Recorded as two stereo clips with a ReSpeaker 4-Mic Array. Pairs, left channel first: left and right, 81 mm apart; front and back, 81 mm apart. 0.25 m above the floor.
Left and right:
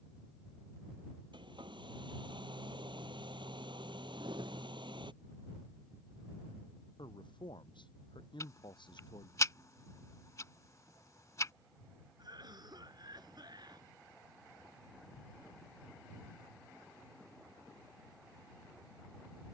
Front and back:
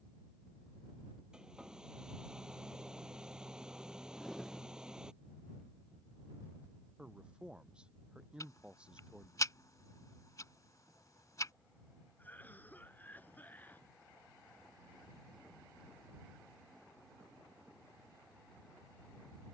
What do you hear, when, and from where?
1.3 s a hair dryer: 100° right
4.1 s a drawer: 90° right
7.0 s a man speaking: 100° left
8.4 s ticking: 45° left
12.2 s a cough: 65° right